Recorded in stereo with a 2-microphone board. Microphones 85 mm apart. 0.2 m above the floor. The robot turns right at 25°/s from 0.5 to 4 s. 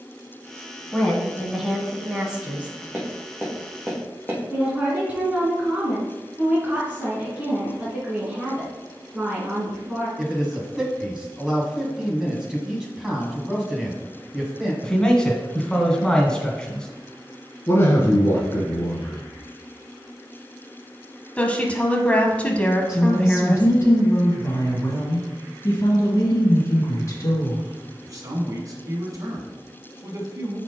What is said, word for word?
when, in the hands of masters, we had hardly turned on the common when we caught sight again of the green habit, lying on the bark. If it is a thick piece, allow fifteen minutes to each pound to roast it in. If thin... If he makes it, he follows my instructions. What a happy wife any longer. So she telegraphed to Derrick's from Paris. As Sir Dinnington rode by a well, he found a lady making great dole. For some weeks he returned, with a few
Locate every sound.
0.9 s a woman speaking: 160° left, 1.6 m; by 2.8 s 150° right, 1.6 m
2.9 s tapping: centre (ahead or behind), 2.5 m; by 4.4 s 25° right (ahead or behind), 2.5 m
4.5 s a woman speaking: 15° right (ahead or behind), 2.5 m
10.2 s a man speaking: 5° right (ahead or behind), 1.7 m
14.8 s a man speaking: 10° left (ahead or behind), 1.4 m
17.7 s a man speaking: 30° left (ahead or behind), 2.0 m
21.4 s a woman speaking: 15° left (ahead or behind), 1.1 m
22.9 s a woman speaking: 40° left (ahead or behind), 1.8 m
28.0 s a man speaking: 45° right (ahead or behind), 1.6 m